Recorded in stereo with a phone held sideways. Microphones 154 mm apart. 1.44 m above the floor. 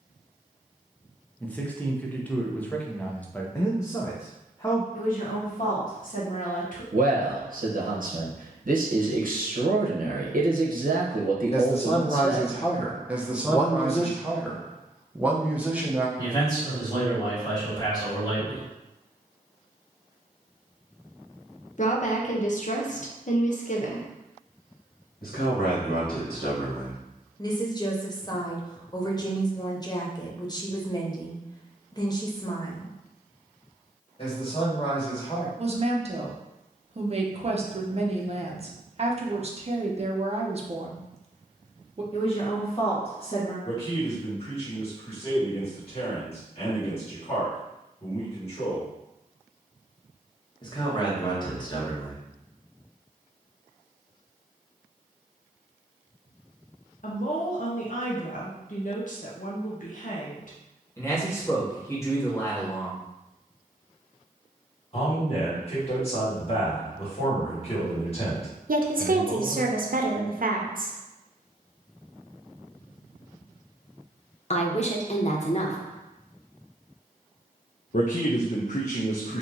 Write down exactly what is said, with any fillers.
In sixteen fifty-two, it was recognized by... And then besides, how... It was your own fault, said Marilla. Well, said the huntsman, this is extraordinary. It is exactly what the As old the sun rises higher. As the sun one rises musician, higher. One musician after... The events of his later life I shall pass over lightly. Brought back in distrust and misgiving. His comrade grunted stubbornly. Missus Joseph sighed over Jimmy's worn jacket, which she was mending. Then she smiled. As the sun rises higher. Was Manto, who made quest through many lands, afterwards tarried there where I was born. It was your own fault, said Marilla. Rakid has been preaching this crusade against the Terrans and against Jakar, whom we control. His comrade grunted stubbornly. A mole on the eyebrow denotes that one will be hanged. And as he spoke, he drew the lad along. Tom and Ned kicked outside the bat the former had killed in their tent. Yet his fancies serve us better than the facts. I wish it, and that's enough. Rakid has been preaching this crusade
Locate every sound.
1.4 s a man speaking: 10° left (ahead or behind), 0.7 m
3.5 s a man speaking: 20° left (ahead or behind), 0.5 m
4.9 s a woman speaking: 60° left (ahead or behind), 1.3 m
6.9 s a man speaking: 65° right (ahead or behind), 0.8 m
11.5 s a man speaking: 45° left (ahead or behind), 0.9 m
13.1 s a man speaking: 10° right (ahead or behind), 0.6 m
16.2 s a man speaking: 25° left (ahead or behind), 1.8 m
21.8 s a woman speaking: 55° left (ahead or behind), 0.7 m
25.2 s a man speaking: 85° left, 1.6 m
27.4 s a woman speaking: 25° left (ahead or behind), 0.7 m
34.2 s a man speaking: 35° left (ahead or behind), 1.8 m
35.6 s a woman speaking: 45° right (ahead or behind), 0.7 m
42.1 s a woman speaking: 40° left (ahead or behind), 1.2 m
43.6 s a man speaking: 40° left (ahead or behind), 1.8 m
50.6 s a man speaking: 30° left (ahead or behind), 1.3 m
57.0 s a woman speaking: 55° left (ahead or behind), 0.8 m
61.0 s a man speaking: 15° left (ahead or behind), 1.4 m
64.9 s a man speaking: 40° left (ahead or behind), 1.8 m
68.7 s a woman speaking: 65° right (ahead or behind), 0.6 m
74.5 s a woman speaking: 45° left (ahead or behind), 0.7 m
77.9 s a man speaking: 50° left (ahead or behind), 0.5 m